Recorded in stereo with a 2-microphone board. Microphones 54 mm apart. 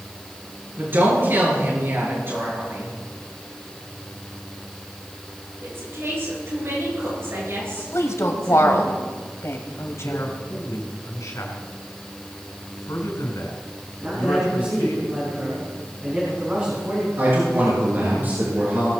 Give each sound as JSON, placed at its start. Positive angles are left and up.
{"t": 0.8, "sound": "a woman speaking", "side_deg": -40, "distance_m": 7.0}
{"t": 5.6, "sound": "a woman speaking", "side_deg": -50, "distance_m": 8.5}
{"t": 7.9, "sound": "a woman speaking", "side_deg": 55, "distance_m": 2.5}
{"t": 10.0, "sound": "a man speaking", "side_deg": 80, "distance_m": 4.0}
{"t": 14.0, "sound": "a man speaking", "side_deg": -30, "distance_m": 4.5}
{"t": 17.2, "sound": "a man speaking", "side_deg": -40, "distance_m": 7.0}